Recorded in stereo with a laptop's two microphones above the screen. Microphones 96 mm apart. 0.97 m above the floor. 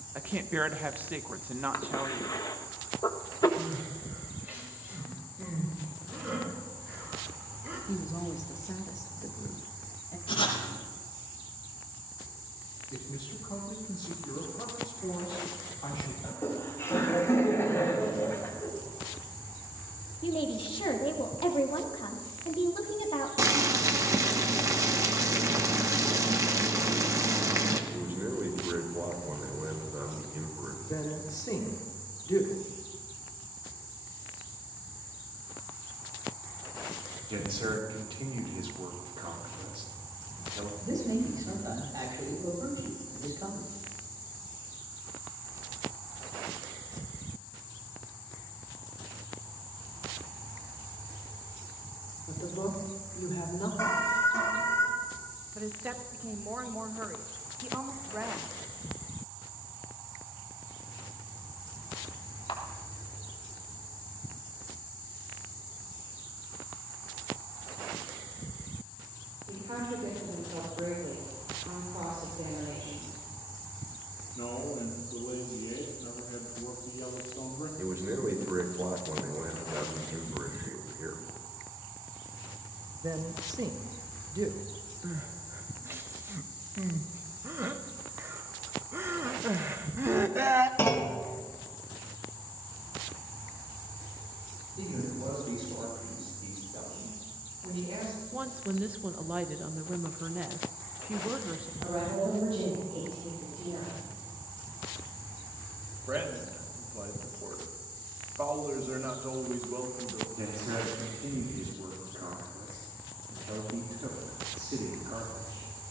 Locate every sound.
0.1 s a woman speaking: 20° right (ahead or behind), 0.7 m
1.7 s a cough: 40° left (ahead or behind), 1.1 m
3.6 s crying: 20° right (ahead or behind), 7 m
7.9 s a woman speaking: 35° left (ahead or behind), 1.2 m
10.3 s writing: 80° left, 5 m
12.9 s a man speaking: 60° left (ahead or behind), 2.5 m
16.2 s laughter: 25° left (ahead or behind), 5.5 m
20.2 s a woman speaking: 75° left (ahead or behind), 1.8 m
23.4 s boiling: 35° right (ahead or behind), 1.1 m
27.9 s a man speaking: 25° right (ahead or behind), 3.5 m
30.8 s a man speaking: 45° left (ahead or behind), 1.9 m
37.3 s a man speaking: 70° right (ahead or behind), 2.0 m
40.8 s a man speaking: 45° right (ahead or behind), 6.5 m
45.4 s keys jangling: 40° right (ahead or behind), 1.5 m
52.3 s a woman speaking: 75° left (ahead or behind), 3 m
53.8 s an alarm: 30° left (ahead or behind), 4 m
55.5 s a woman speaking: 20° right (ahead or behind), 0.7 m
62.5 s a camera shutter: 80° left, 2 m
69.5 s a woman speaking: 70° right (ahead or behind), 3.5 m
74.3 s a man speaking: 80° left, 2 m
77.8 s a man speaking: 30° right (ahead or behind), 3.5 m
83.0 s a man speaking: 45° right (ahead or behind), 0.8 m
85.0 s crying: 25° right (ahead or behind), 0.6 m
90.8 s a clunk: 25° left (ahead or behind), 1.3 m
94.8 s a man speaking: 85° right, 7 m
98.3 s a woman speaking: 15° right (ahead or behind), 0.7 m
101.8 s a woman speaking: 70° right (ahead or behind), 6 m
106.1 s a man speaking: 25° right (ahead or behind), 1.5 m
110.3 s a man speaking: 70° right (ahead or behind), 2 m